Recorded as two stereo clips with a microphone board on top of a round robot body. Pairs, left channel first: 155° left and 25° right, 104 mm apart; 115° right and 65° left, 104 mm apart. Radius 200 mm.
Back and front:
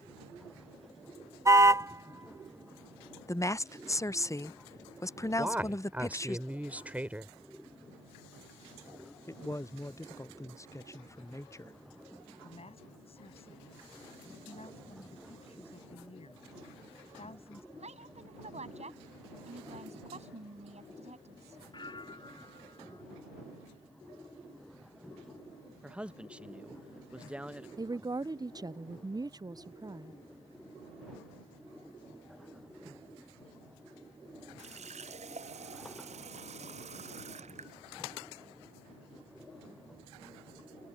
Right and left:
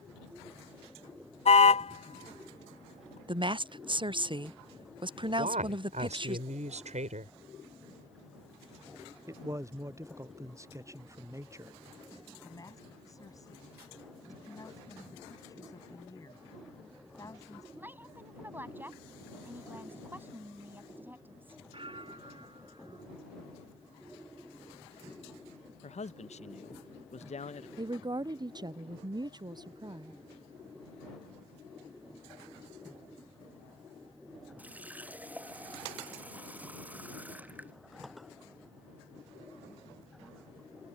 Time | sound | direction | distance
1.4 | a car horn | 85° right | ?
3.3 | a woman speaking | 100° left | ?
5.4 | a woman speaking | 55° left | ?
9.3 | a man speaking | 115° left | ?
12.4 | a woman speaking | 170° right | ?
17.8 | a woman speaking | 5° right | ?
21.7 | a bell | 110° left | ?
25.8 | a man speaking | 100° right | ?
27.8 | a woman speaking | 25° left | ?
34.6 | a running tap | 10° right | ?